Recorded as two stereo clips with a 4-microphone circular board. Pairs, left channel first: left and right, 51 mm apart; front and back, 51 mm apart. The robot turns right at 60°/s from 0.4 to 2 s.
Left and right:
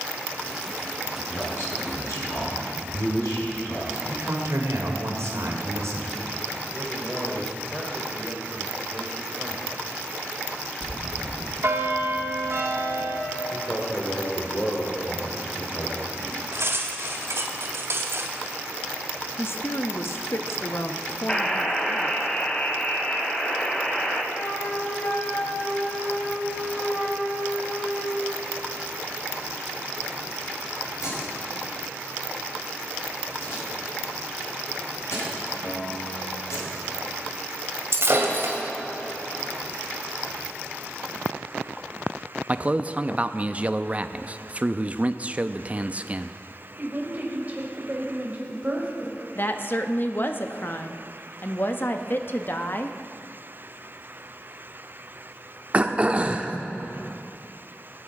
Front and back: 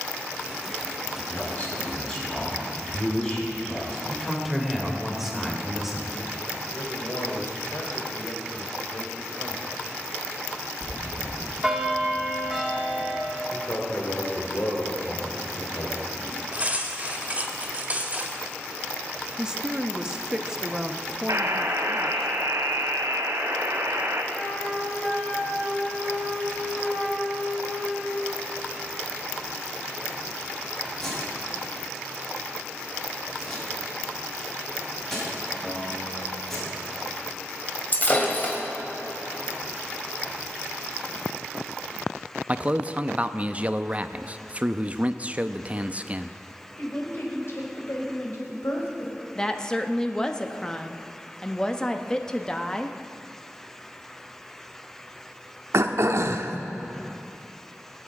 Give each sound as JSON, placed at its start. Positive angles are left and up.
{"t": 1.3, "sound": "a man speaking", "azimuth_deg": 40, "distance_m": 6.0}
{"t": 4.1, "sound": "a man speaking", "azimuth_deg": -90, "distance_m": 2.5}
{"t": 6.7, "sound": "a man speaking", "azimuth_deg": 15, "distance_m": 3.0}
{"t": 10.8, "sound": "a bell", "azimuth_deg": -100, "distance_m": 2.0}
{"t": 13.5, "sound": "a man speaking", "azimuth_deg": 35, "distance_m": 2.0}
{"t": 16.5, "sound": "cutlery clinking", "azimuth_deg": -115, "distance_m": 1.9}
{"t": 19.4, "sound": "a woman speaking", "azimuth_deg": 105, "distance_m": 0.7}
{"t": 21.3, "sound": "a buzzer", "azimuth_deg": 160, "distance_m": 1.8}
{"t": 24.3, "sound": "a flute", "azimuth_deg": 75, "distance_m": 4.0}
{"t": 31.0, "sound": "tape being pulled", "azimuth_deg": 85, "distance_m": 6.5}
{"t": 35.6, "sound": "a guitar", "azimuth_deg": 80, "distance_m": 3.5}
{"t": 37.9, "sound": "breaking glass", "azimuth_deg": -55, "distance_m": 2.5}
{"t": 42.5, "sound": "a man speaking", "azimuth_deg": -135, "distance_m": 0.5}
{"t": 46.8, "sound": "a woman speaking", "azimuth_deg": -35, "distance_m": 3.5}
{"t": 49.4, "sound": "a woman speaking", "azimuth_deg": 75, "distance_m": 0.9}
{"t": 55.7, "sound": "throat clearing", "azimuth_deg": -155, "distance_m": 0.8}